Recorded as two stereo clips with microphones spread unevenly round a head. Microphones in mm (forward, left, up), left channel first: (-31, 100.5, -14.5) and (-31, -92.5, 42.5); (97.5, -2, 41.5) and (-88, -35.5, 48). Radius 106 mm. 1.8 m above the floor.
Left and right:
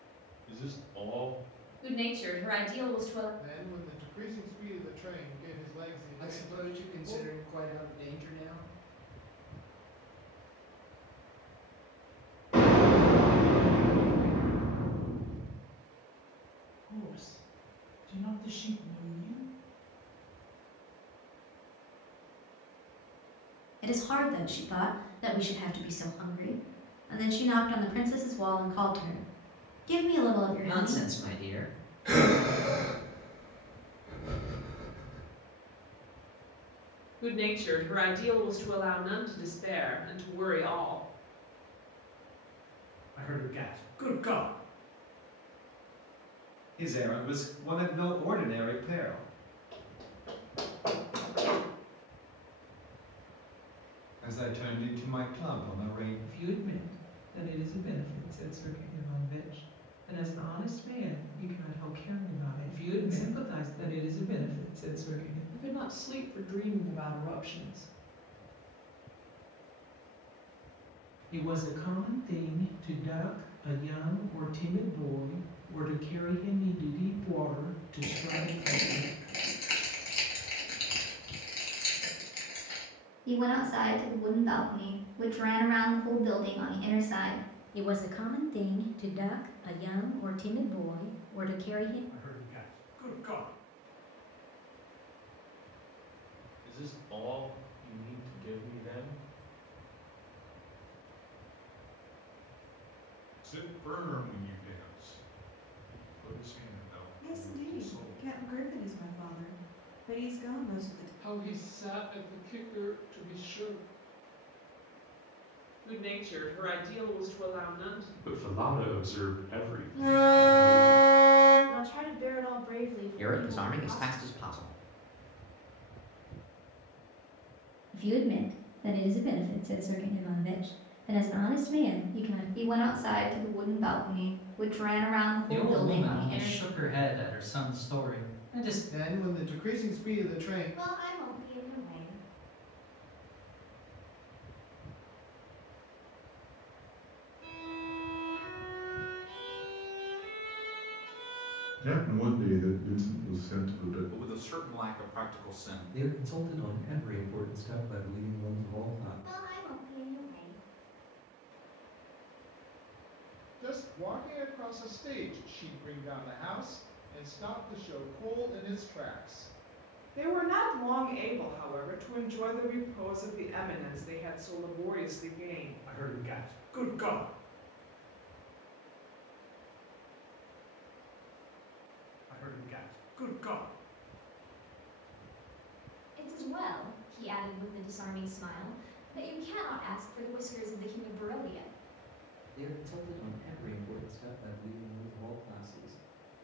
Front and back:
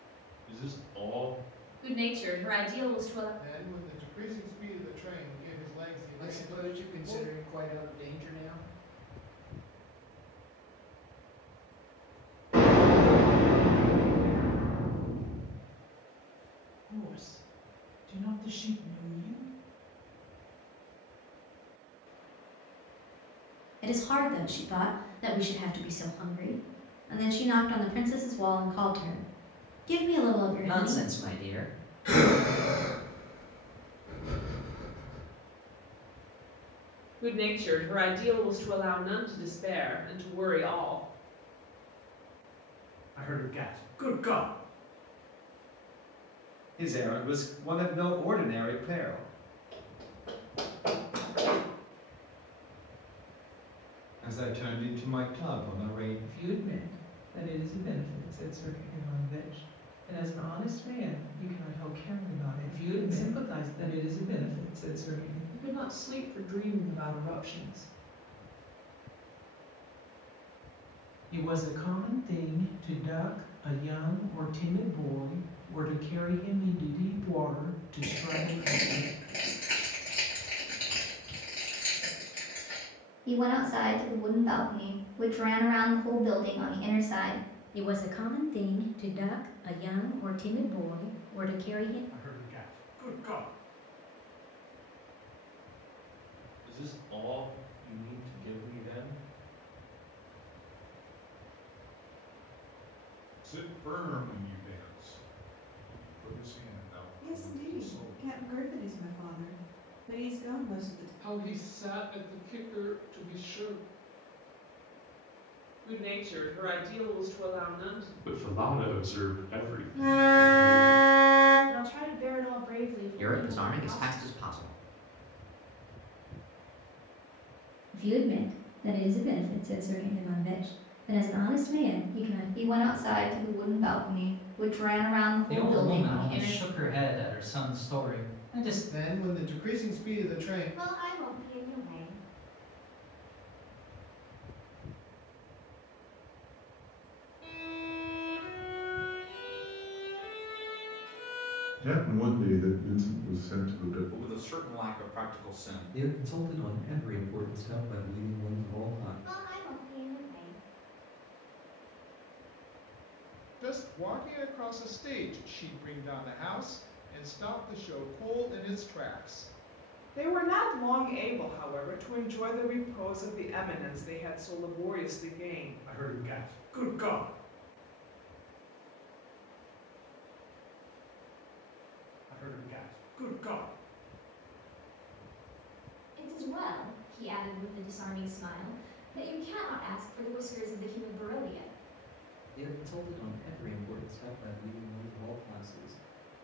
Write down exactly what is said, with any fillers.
Good-natured, her ideal was to allow Then, when the decreasing speed of the train gave his legs the I advantage, suppose you he pulled consider him quite out of danger now? Horse, do not the sheep know you? It is hard, though, she thought, that we should have to be so hungry. And then she knocked on the princess's wall and called to her. Give me a little of your honey. Nonsense, my dear. Good-natured, her ideal was to allow none to despair and to worry all. I heard her gasp. Good God! His errand was one of no ordinary peril. As I turned into my club on my rain... If you admit that it is a benefit, said Sir Ivanovich, and as an honest man you cannot help caring about it. If you admit sympathize that it is a benefit, said Sergei, you could not sleep for dreaming about eruptions. It was a common thing to duck a young or timid boy, or to carry him into deep water to struggle under. He went outside to the wooden balcony, which ran around the whole building on the inner side. It was a common thing to duck a young or timid boy, or to carry him... I heard her gasp. Good God! Is this all you mean to give me, then? Sit firm when you dance. He put his hand out. Yes, indeed. Captain Griffin is my father, but he's gone most of the time. How he sat at the kicker, to be sure. Good-natured, her ideal was to allow none to... But Falada observed everything. And I'll try to bear it all bravely if You're at the Tsarming as fast as possible. If you admit that it is a benefit, said Sergei Ivanovich, then as an honest man, you cannot... He went outside to the wooden balcony, which ran around the whole the old building woman on the only inner... shook her head at her son's story. I just... Then, when the decreasing speed of the train... Well, I won't be in your way. It happened one day that Vincent was sent to the bed, but with a certain lack of practical sense. They are consulted on every important step by the leading ones of all time. Well, I won't be in your way. Just walking across the stage, she'd bring down the house and stop the show cold in its tracks. They were not long able, however, to enjoy the repose of the eminence they had so laboriously gained. I heard her gasp. Good God! I heard her gasp. Good God! It's as well, he added with a disarming smile, that you cannot ask for the whiskers of the King of Barodia. They are consulted on every important step by the leading ones of all classes.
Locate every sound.
0.5 s a man speaking: 110° left, 0.7 m; by 1.7 s 80° right, 0.9 m
1.8 s a woman speaking: 145° left, 1.1 m
3.4 s a man speaking: 155° right, 0.5 m
6.2 s a man speaking: 115° left, 1.0 m
12.5 s an explosion: 150° left, 1.4 m
16.9 s a woman speaking: 105° left, 1.6 m
23.8 s a woman speaking: 60° left, 0.6 m
30.6 s a man speaking: 90° left, 0.7 m
32.0 s breathing: 5° right, 0.8 m
37.2 s a woman speaking: 115° left, 0.8 m
43.2 s a man speaking: 45° left, 0.9 m
46.8 s a man speaking: 85° left, 1.1 m
49.7 s running footsteps: 90° right, 1.8 m; by 51.6 s 130° left, 2.0 m
54.2 s a man speaking: 95° left, 1.2 m
56.2 s a woman speaking: 105° left, 1.4 m
62.7 s a woman speaking: 20° left, 1.3 m
65.5 s a woman speaking: 145° left, 0.9 m
71.3 s a woman speaking: 35° left, 1.1 m
78.0 s crushing: 95° left, 0.7 m
83.3 s a woman speaking: 95° right, 0.8 m
87.7 s a woman speaking: 45° left, 0.5 m
92.1 s a man speaking: 105° left, 1.5 m
96.7 s a man speaking: 175° right, 0.7 m
103.4 s a man speaking: 85° left, 0.8 m
107.2 s a woman speaking: 120° left, 0.6 m
111.2 s a woman speaking: 120° left, 1.3 m
115.8 s a woman speaking: 150° left, 0.7 m
118.2 s a man speaking: 10° right, 0.8 m
120.0 s a flute: 100° left, 0.6 m
121.7 s a woman speaking: 110° left, 1.5 m
123.2 s a man speaking: straight behind, 0.5 m
127.9 s a woman speaking: 150° right, 1.0 m
132.6 s a woman speaking: 135° right, 0.7 m
135.5 s a man speaking: 105° left, 1.5 m
138.9 s a man speaking: 60° left, 1.0 m
140.8 s a woman speaking: 50° left, 1.0 m
147.4 s a violin: 55° right, 0.6 m
151.8 s a man speaking: 100° right, 0.7 m
154.1 s a man speaking: 90° left, 0.8 m
155.9 s a man speaking: 75° right, 0.7 m
159.2 s a woman speaking: 130° left, 1.1 m
163.6 s a woman speaking: 25° right, 0.5 m
170.2 s a woman speaking: 45° right, 0.6 m
175.9 s a man speaking: 155° left, 1.1 m
182.3 s a man speaking: 80° left, 0.6 m
186.2 s a woman speaking: 130° left, 1.0 m
192.6 s a man speaking: 45° right, 0.7 m